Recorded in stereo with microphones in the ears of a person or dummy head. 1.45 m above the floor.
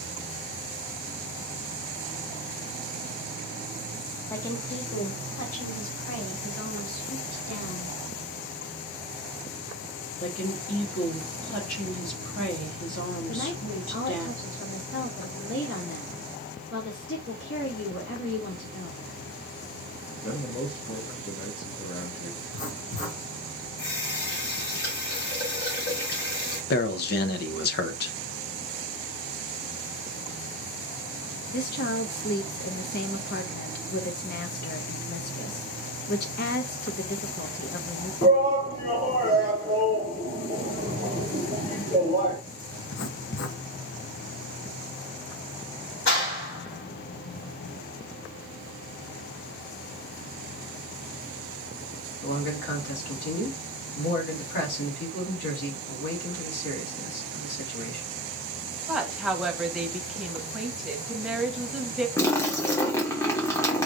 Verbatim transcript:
Like an eagle clutching his prey, his arms swooped down. Like an eagle clutching his prey, his arms swooped down. The night brings all touches from the cells that were laid on them, while the stick will carry you wherever you want to go. Then the most work of the Knights of the Round Table. Beryl's vanity was hurt. This child sleeps in the same apartment with its master and mistress, which adds to the difficulty of removing. Drop your asshole! Keep the light. The longer the contest continued, the more did the press and the people of New Jersey awaken to the seriousness of the situation. But, however, they became acquainted, the marriage was a victory.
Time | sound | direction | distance
4.3 | a woman speaking | 15° left (ahead or behind) | 0.6 m
10.2 | a woman speaking | 65° left (ahead or behind) | 1.3 m
13.3 | a woman speaking | 75° left (ahead or behind) | 1.9 m
20.2 | a man speaking | 40° left (ahead or behind) | 0.7 m
22.4 | writing | 55° left (ahead or behind) | 2 m
23.8 | a running tap | 65° left (ahead or behind) | 3 m
26.7 | a man speaking | 60° left (ahead or behind) | 0.7 m
31.5 | a woman speaking | 55° left (ahead or behind) | 0.5 m
38.2 | a shout | 65° left (ahead or behind) | 1.8 m
42.8 | writing | 60° left (ahead or behind) | 0.6 m
46.0 | a clap | 80° left | 1.9 m
52.2 | a man speaking | 70° left (ahead or behind) | 1.8 m
58.9 | a woman speaking | 5° left (ahead or behind) | 0.9 m
62.2 | a splash | 20° left (ahead or behind) | 0.8 m